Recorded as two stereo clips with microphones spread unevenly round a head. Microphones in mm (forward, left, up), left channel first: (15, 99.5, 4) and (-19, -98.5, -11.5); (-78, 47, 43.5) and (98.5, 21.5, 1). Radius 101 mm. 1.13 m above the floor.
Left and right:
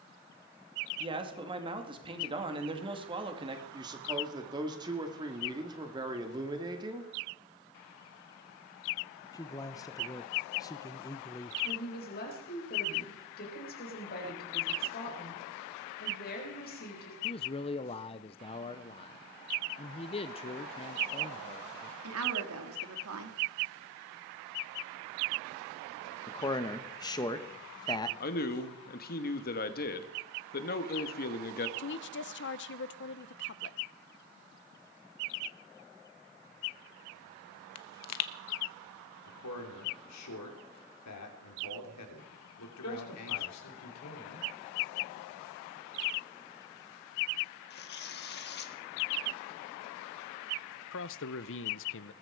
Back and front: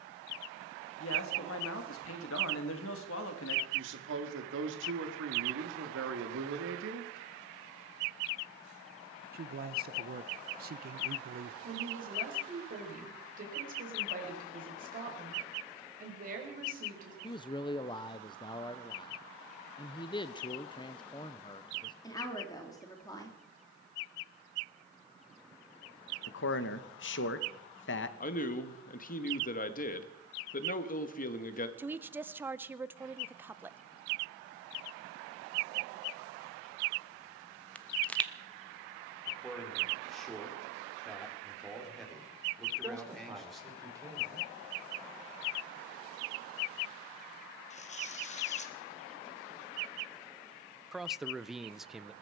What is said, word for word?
Yes, but my mouth is painted on and there's no swallow connect. You suppose that those two or three meetings were very illuminating? She glanced at the rope, seeking eagerly. When he was less than thirty, Dickens was invited to visit Scotland, and there he received his... He was really alive as thou art alive, and he did truly transform her. An hour ago was the reply. The coroner, short, fat... I knew, and he knew that I did, that no ill feeling against... To each discharge he retorted with a couplet. The coroner, short, fat, and bald-headed, looked around anxiously. If you can. Across the ravines came the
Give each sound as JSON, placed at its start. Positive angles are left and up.
{"t": 1.0, "sound": "a man speaking", "azimuth_deg": -165, "distance_m": 2.5}
{"t": 3.7, "sound": "a man speaking", "azimuth_deg": -30, "distance_m": 1.9}
{"t": 9.3, "sound": "a man speaking", "azimuth_deg": 5, "distance_m": 0.8}
{"t": 11.6, "sound": "a woman speaking", "azimuth_deg": 35, "distance_m": 5.0}
{"t": 17.2, "sound": "a man speaking", "azimuth_deg": 110, "distance_m": 0.6}
{"t": 22.0, "sound": "a woman speaking", "azimuth_deg": -110, "distance_m": 3.0}
{"t": 26.3, "sound": "a man speaking", "azimuth_deg": 155, "distance_m": 1.2}
{"t": 28.2, "sound": "a man speaking", "azimuth_deg": 130, "distance_m": 1.4}
{"t": 31.8, "sound": "a woman speaking", "azimuth_deg": 60, "distance_m": 0.9}
{"t": 37.8, "sound": "a pop", "azimuth_deg": 90, "distance_m": 1.1}
{"t": 39.3, "sound": "a man speaking", "azimuth_deg": 80, "distance_m": 3.5}
{"t": 42.8, "sound": "a man speaking", "azimuth_deg": 65, "distance_m": 3.5}
{"t": 47.7, "sound": "tearing paper", "azimuth_deg": 120, "distance_m": 1.7}
{"t": 50.9, "sound": "a man speaking", "azimuth_deg": 70, "distance_m": 0.7}